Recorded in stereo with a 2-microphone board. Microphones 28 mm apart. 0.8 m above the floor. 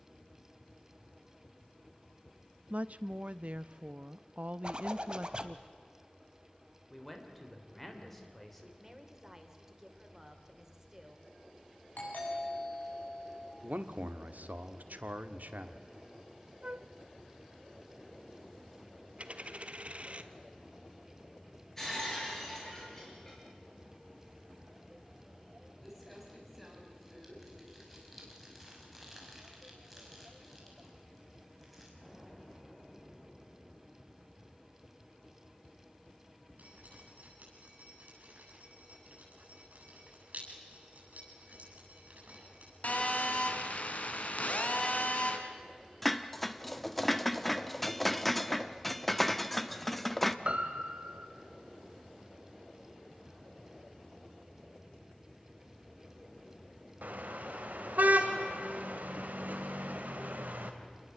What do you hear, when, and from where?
2.7 s a woman speaking: 55° right (ahead or behind), 0.6 m
4.6 s a zipper: 35° right (ahead or behind), 1.3 m
6.9 s a man speaking: 5° left (ahead or behind), 3.5 m
8.8 s a woman speaking: 15° right (ahead or behind), 3 m
12.0 s a doorbell: 80° left, 8.5 m
13.6 s a man speaking: 75° right (ahead or behind), 1.5 m
16.6 s a flute: 50° right (ahead or behind), 0.5 m
19.2 s a dropped coin: 50° right (ahead or behind), 1.2 m
21.8 s breaking glass: 15° left (ahead or behind), 7 m
25.8 s crumpling: centre (ahead or behind), 5.5 m
32.0 s an explosion: 10° left (ahead or behind), 5.5 m
36.6 s dripping: 70° right (ahead or behind), 9 m
42.8 s a phone buzzing: 60° left (ahead or behind), 2.5 m
46.0 s dishes clattering: 5° left (ahead or behind), 0.9 m
50.5 s a piano: 45° right (ahead or behind), 1.6 m
57.0 s a car horn: 85° right, 2.5 m